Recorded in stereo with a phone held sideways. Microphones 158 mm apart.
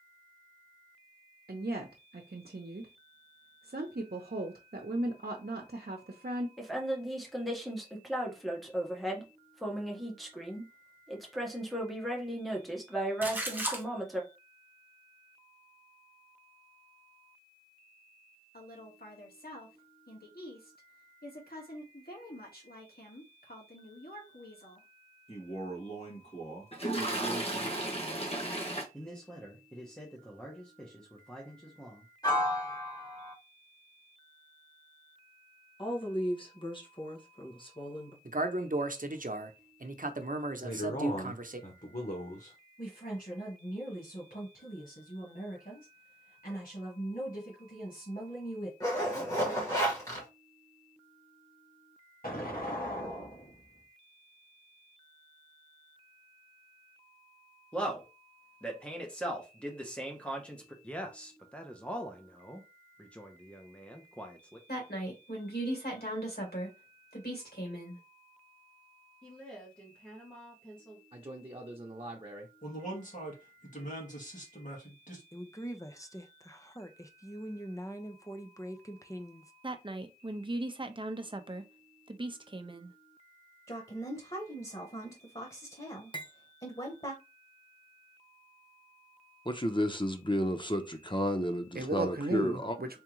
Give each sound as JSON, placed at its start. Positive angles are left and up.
{"t": 1.5, "sound": "a woman speaking", "side_deg": -80, "distance_m": 0.7}
{"t": 6.6, "sound": "a woman speaking", "side_deg": 0, "distance_m": 1.3}
{"t": 13.2, "sound": "a splash", "side_deg": -10, "distance_m": 0.8}
{"t": 18.5, "sound": "a woman speaking", "side_deg": 80, "distance_m": 1.7}
{"t": 25.3, "sound": "a man speaking", "side_deg": 45, "distance_m": 2.0}
{"t": 26.7, "sound": "a toilet flushing", "side_deg": 40, "distance_m": 1.1}
{"t": 28.9, "sound": "a man speaking", "side_deg": 5, "distance_m": 1.2}
{"t": 32.2, "sound": "a piano", "side_deg": 25, "distance_m": 2.0}
{"t": 35.8, "sound": "a woman speaking", "side_deg": 30, "distance_m": 1.3}
{"t": 38.2, "sound": "a man speaking", "side_deg": -60, "distance_m": 0.7}
{"t": 40.6, "sound": "a man speaking", "side_deg": 50, "distance_m": 0.8}
{"t": 42.8, "sound": "a woman speaking", "side_deg": 65, "distance_m": 1.5}
{"t": 48.8, "sound": "a zipper", "side_deg": 20, "distance_m": 2.5}
{"t": 52.2, "sound": "an explosion", "side_deg": 70, "distance_m": 1.5}
{"t": 57.7, "sound": "a man speaking", "side_deg": 5, "distance_m": 1.3}
{"t": 60.8, "sound": "a man speaking", "side_deg": 10, "distance_m": 0.6}
{"t": 64.7, "sound": "a woman speaking", "side_deg": 85, "distance_m": 2.0}
{"t": 69.2, "sound": "a woman speaking", "side_deg": 5, "distance_m": 1.8}
{"t": 71.1, "sound": "a man speaking", "side_deg": -35, "distance_m": 0.6}
{"t": 72.6, "sound": "a man speaking", "side_deg": 55, "distance_m": 2.0}
{"t": 75.3, "sound": "a woman speaking", "side_deg": 20, "distance_m": 0.6}
{"t": 79.6, "sound": "a woman speaking", "side_deg": -30, "distance_m": 0.5}
{"t": 83.7, "sound": "a woman speaking", "side_deg": 35, "distance_m": 0.8}
{"t": 86.1, "sound": "cutlery clinking", "side_deg": 30, "distance_m": 0.7}
{"t": 89.5, "sound": "a man speaking", "side_deg": 30, "distance_m": 0.5}
{"t": 91.8, "sound": "a man speaking", "side_deg": -80, "distance_m": 0.7}